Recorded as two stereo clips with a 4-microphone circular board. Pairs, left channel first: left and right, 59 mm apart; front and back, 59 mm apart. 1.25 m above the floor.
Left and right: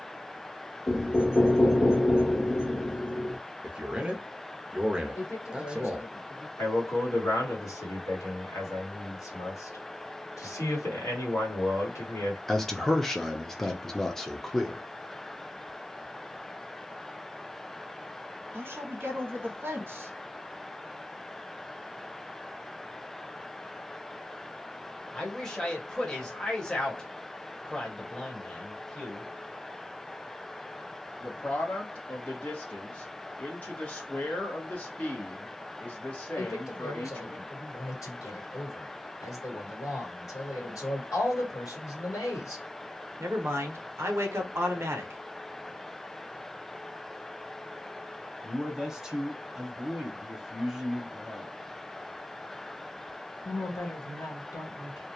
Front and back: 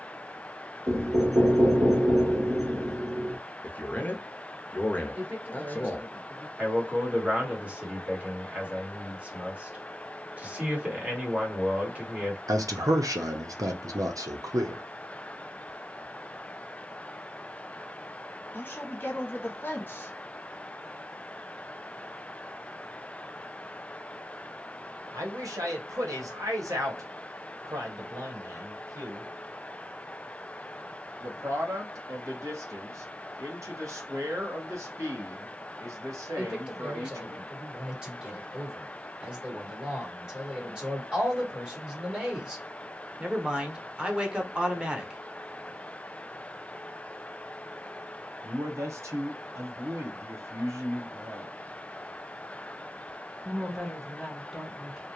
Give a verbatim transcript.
If you're in it, you're in it. That's all. I will go the round of the city begging, as I needs must, to see if any one will give me a... As to her shyness, that was not so clear. How shall we get over the fence? I wish I had put his eyes out, cried the blind man, Hugh. The product of the distance into the square of the speed is the same for each of them. He wanted to get it over as they went along until they had absorbed all the persons in the maze. Never mind. I wake up automatic. You are thus to avoid the fusion of bond. We're more better than that, don't we,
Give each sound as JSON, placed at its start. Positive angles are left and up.
{"t": 0.9, "sound": "knocking", "azimuth_deg": 140, "distance_m": 0.9}
{"t": 3.6, "sound": "a man speaking", "azimuth_deg": -25, "distance_m": 0.6}
{"t": 5.2, "sound": "a man speaking", "azimuth_deg": 120, "distance_m": 1.4}
{"t": 6.6, "sound": "a man speaking", "azimuth_deg": 115, "distance_m": 1.2}
{"t": 12.5, "sound": "a man speaking", "azimuth_deg": 175, "distance_m": 0.5}
{"t": 18.5, "sound": "a woman speaking", "azimuth_deg": -45, "distance_m": 0.7}
{"t": 25.1, "sound": "a man speaking", "azimuth_deg": 170, "distance_m": 0.8}
{"t": 31.2, "sound": "a man speaking", "azimuth_deg": 155, "distance_m": 1.1}
{"t": 36.4, "sound": "a man speaking", "azimuth_deg": 100, "distance_m": 1.4}
{"t": 43.2, "sound": "a man speaking", "azimuth_deg": -110, "distance_m": 0.6}
{"t": 48.4, "sound": "a man speaking", "azimuth_deg": -170, "distance_m": 0.8}
{"t": 53.5, "sound": "a woman speaking", "azimuth_deg": 90, "distance_m": 1.0}